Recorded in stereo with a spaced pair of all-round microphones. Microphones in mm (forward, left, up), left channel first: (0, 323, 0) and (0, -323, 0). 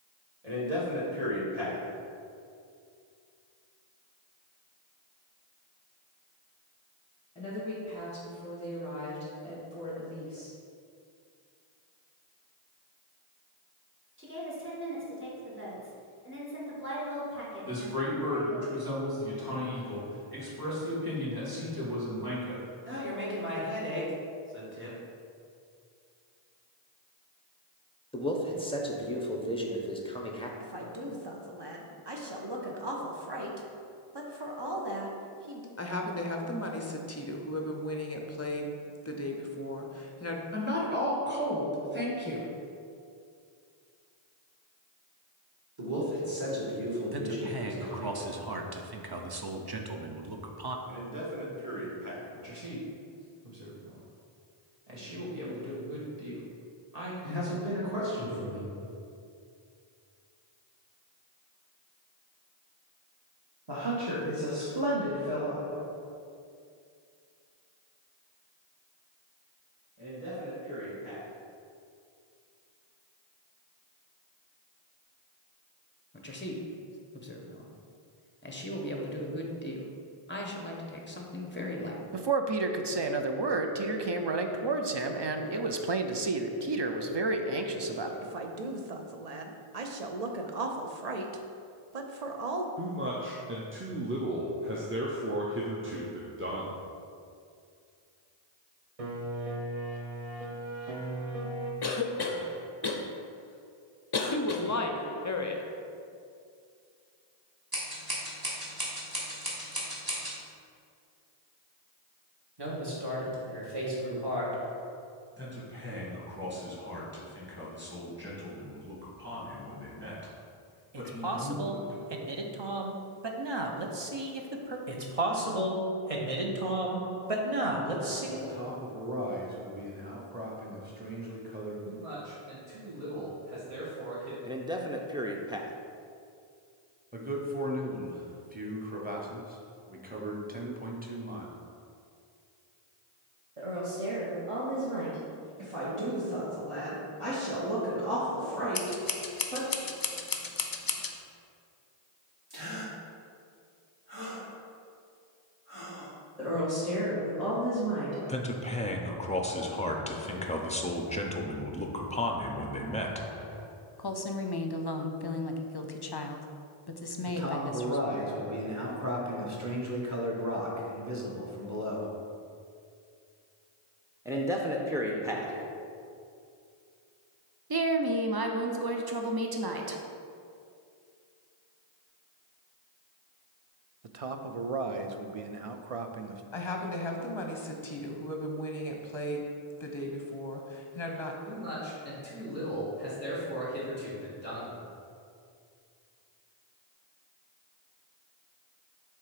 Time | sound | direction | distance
0.4 | a man speaking | 75° right (ahead or behind) | 2.5 m
7.3 | a woman speaking | 10° left (ahead or behind) | 2.0 m
14.2 | a woman speaking | 20° right (ahead or behind) | 1.8 m
17.6 | a man speaking | 35° right (ahead or behind) | 2 m
22.9 | a man speaking | 20° right (ahead or behind) | 1.8 m
28.1 | a man speaking | 10° left (ahead or behind) | 0.9 m
30.6 | a woman speaking | 40° right (ahead or behind) | 1.0 m
35.8 | a woman speaking | 25° left (ahead or behind) | 0.7 m
40.5 | a woman speaking | 15° right (ahead or behind) | 1.6 m
45.8 | a man speaking | 35° right (ahead or behind) | 1.9 m
47.1 | a man speaking | 40° right (ahead or behind) | 0.7 m
50.9 | a man speaking | 30° right (ahead or behind) | 1.5 m
52.3 | a man speaking | 75° right (ahead or behind) | 2.0 m
57.2 | a man speaking | 80° right | 2.5 m
63.7 | a woman speaking | 40° right (ahead or behind) | 1.2 m
70.0 | a man speaking | 25° right (ahead or behind) | 2 m
76.1 | a man speaking | 15° left (ahead or behind) | 0.9 m
82.1 | a man speaking | 45° right (ahead or behind) | 0.5 m
88.2 | a woman speaking | 80° right | 0.8 m
92.8 | a man speaking | 20° right (ahead or behind) | 0.6 m
99.0 | a piano | 65° right (ahead or behind) | 0.9 m
101.8 | a cough | 40° left (ahead or behind) | 0.5 m
104.3 | a woman speaking | 30° left (ahead or behind) | 0.5 m
107.7 | scissors | 35° right (ahead or behind) | 1.6 m
112.6 | a man speaking | 40° right (ahead or behind) | 1.7 m
115.4 | a man speaking | 15° right (ahead or behind) | 2.5 m
120.9 | a man speaking | 45° right (ahead or behind) | 0.7 m
124.9 | a man speaking | 60° right (ahead or behind) | 1.1 m
128.4 | a man speaking | 15° right (ahead or behind) | 0.9 m
131.8 | a man speaking | 55° right (ahead or behind) | 1.8 m
134.4 | a man speaking | 10° right (ahead or behind) | 0.6 m
137.1 | a man speaking | 15° right (ahead or behind) | 0.9 m
143.6 | a woman speaking | 55° right (ahead or behind) | 1.1 m
145.6 | a woman speaking | 40° right (ahead or behind) | 2 m
148.8 | scissors | 35° left (ahead or behind) | 0.5 m
152.5 | a gasp | 35° right (ahead or behind) | 2.5 m
156.4 | a woman speaking | centre (ahead or behind) | 2 m
158.3 | a man speaking | 10° left (ahead or behind) | 0.7 m
164.0 | a woman speaking | 40° left (ahead or behind) | 0.6 m
167.3 | a man speaking | 25° right (ahead or behind) | 1.2 m
174.2 | a man speaking | 5° right (ahead or behind) | 0.8 m
177.7 | a woman speaking | 40° right (ahead or behind) | 0.5 m
184.0 | a man speaking | 65° right (ahead or behind) | 0.6 m
186.5 | a woman speaking | 45° left (ahead or behind) | 0.8 m
191.5 | a man speaking | 15° left (ahead or behind) | 2.5 m